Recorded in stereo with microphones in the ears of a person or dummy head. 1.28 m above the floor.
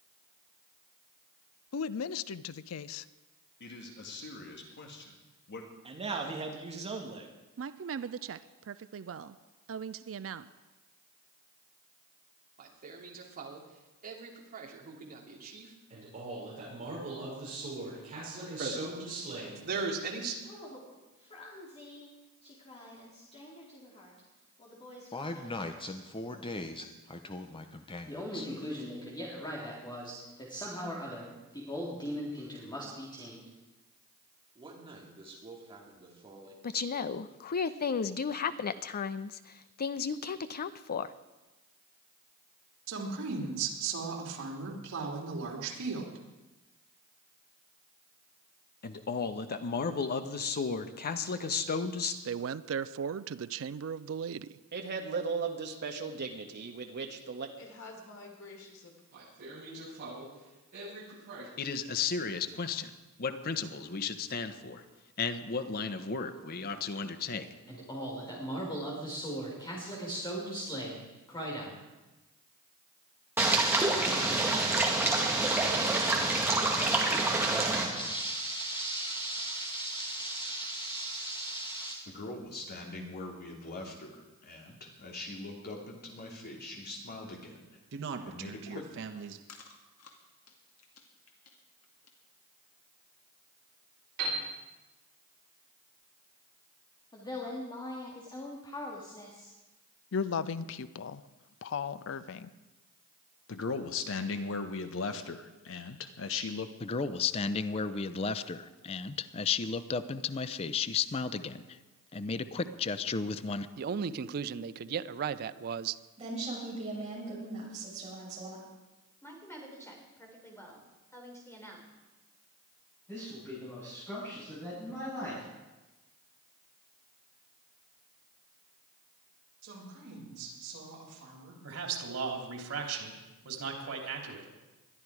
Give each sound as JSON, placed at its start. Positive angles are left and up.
{"t": 1.7, "sound": "a woman speaking", "side_deg": 75, "distance_m": 0.6}
{"t": 3.6, "sound": "a man speaking", "side_deg": 60, "distance_m": 2.0}
{"t": 5.8, "sound": "a man speaking", "side_deg": -30, "distance_m": 1.9}
{"t": 7.6, "sound": "a woman speaking", "side_deg": -60, "distance_m": 0.6}
{"t": 12.6, "sound": "a man speaking", "side_deg": -45, "distance_m": 3.0}
{"t": 15.9, "sound": "a man speaking", "side_deg": -40, "distance_m": 5.5}
{"t": 18.6, "sound": "a man speaking", "side_deg": -55, "distance_m": 3.0}
{"t": 20.4, "sound": "a woman speaking", "side_deg": 35, "distance_m": 3.5}
{"t": 25.1, "sound": "a man speaking", "side_deg": 30, "distance_m": 0.9}
{"t": 28.1, "sound": "a man speaking", "side_deg": 20, "distance_m": 3.5}
{"t": 34.5, "sound": "a man speaking", "side_deg": -25, "distance_m": 3.5}
{"t": 36.6, "sound": "a woman speaking", "side_deg": 50, "distance_m": 0.7}
{"t": 42.9, "sound": "a woman speaking", "side_deg": -80, "distance_m": 3.5}
{"t": 48.8, "sound": "a man speaking", "side_deg": 55, "distance_m": 1.0}
{"t": 52.2, "sound": "a man speaking", "side_deg": -65, "distance_m": 0.6}
{"t": 54.7, "sound": "a man speaking", "side_deg": -55, "distance_m": 1.7}
{"t": 57.6, "sound": "a woman speaking", "side_deg": 75, "distance_m": 3.5}
{"t": 59.1, "sound": "a man speaking", "side_deg": -50, "distance_m": 8.0}
{"t": 61.6, "sound": "a man speaking", "side_deg": 50, "distance_m": 1.3}
{"t": 67.7, "sound": "a man speaking", "side_deg": 25, "distance_m": 5.0}
{"t": 73.4, "sound": "a bird", "side_deg": -10, "distance_m": 2.0}
{"t": 78.0, "sound": "frying", "side_deg": 25, "distance_m": 1.9}
{"t": 82.0, "sound": "a man speaking", "side_deg": 55, "distance_m": 3.0}
{"t": 87.9, "sound": "a man speaking", "side_deg": -65, "distance_m": 1.2}
{"t": 89.5, "sound": "chewing", "side_deg": 85, "distance_m": 2.5}
{"t": 94.2, "sound": "a piano", "side_deg": -65, "distance_m": 6.0}
{"t": 97.1, "sound": "a woman speaking", "side_deg": 20, "distance_m": 1.9}
{"t": 100.1, "sound": "a woman speaking", "side_deg": 65, "distance_m": 0.7}
{"t": 103.5, "sound": "a man speaking", "side_deg": 70, "distance_m": 1.2}
{"t": 106.8, "sound": "a man speaking", "side_deg": 30, "distance_m": 0.8}
{"t": 113.8, "sound": "a man speaking", "side_deg": -55, "distance_m": 0.7}
{"t": 116.2, "sound": "a woman speaking", "side_deg": -30, "distance_m": 6.5}
{"t": 119.2, "sound": "a woman speaking", "side_deg": 15, "distance_m": 3.5}
{"t": 123.1, "sound": "a man speaking", "side_deg": 10, "distance_m": 9.5}
{"t": 129.6, "sound": "a woman speaking", "side_deg": -60, "distance_m": 6.5}
{"t": 131.6, "sound": "a man speaking", "side_deg": -85, "distance_m": 3.0}